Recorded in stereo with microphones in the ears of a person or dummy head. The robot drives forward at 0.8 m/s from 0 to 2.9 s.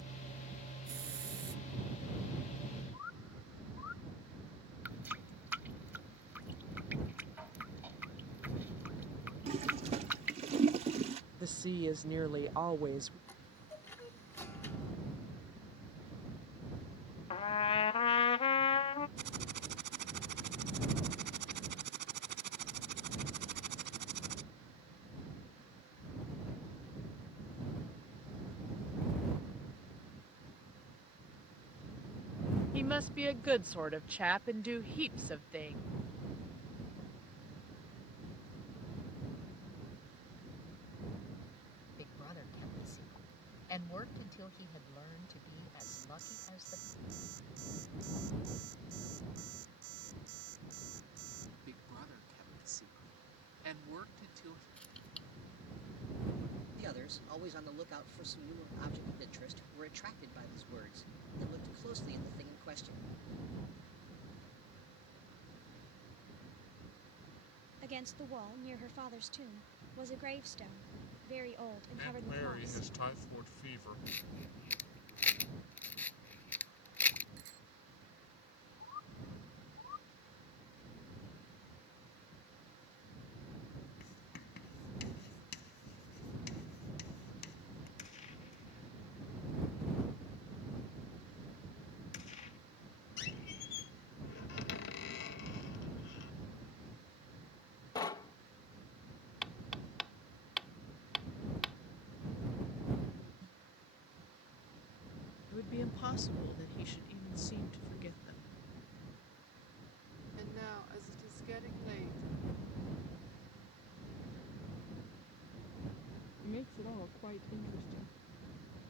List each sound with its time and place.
0.9 s a hiss: 20° right (ahead or behind)
2.9 s a bird: 65° left (ahead or behind)
4.8 s a running tap: 15° right (ahead or behind)
9.5 s a toilet flushing: 30° right (ahead or behind)
11.4 s a woman speaking: 15° right (ahead or behind)
13.3 s a chime: 20° left (ahead or behind)
17.3 s a trumpet: 40° left (ahead or behind)
19.2 s typing on a keyboard: 50° right (ahead or behind)
32.7 s a woman speaking: centre (ahead or behind)
42.0 s a woman speaking: 20° left (ahead or behind)
45.8 s an alarm clock: 70° right (ahead or behind)
51.7 s a woman speaking: 85° right
54.8 s keys jangling: 15° left (ahead or behind)
56.8 s a man speaking: 60° right (ahead or behind)
67.8 s a woman speaking: 40° right (ahead or behind)
72.0 s a man speaking: 90° left
74.1 s a camera shutter: 10° left (ahead or behind)
77.4 s a bicycle bell: 75° right (ahead or behind)
78.8 s a bird: 65° left (ahead or behind)
84.0 s writing: 65° left (ahead or behind)
88.0 s a gunshot: 45° left (ahead or behind)
93.2 s a squeak: 60° left (ahead or behind)
98.0 s knocking: 25° left (ahead or behind)
99.4 s hammering: centre (ahead or behind)
103.4 s a snare drum: 20° right (ahead or behind)
105.5 s a woman speaking: 55° left (ahead or behind)
110.4 s a woman speaking: 55° right (ahead or behind)
116.4 s a woman speaking: 40° left (ahead or behind)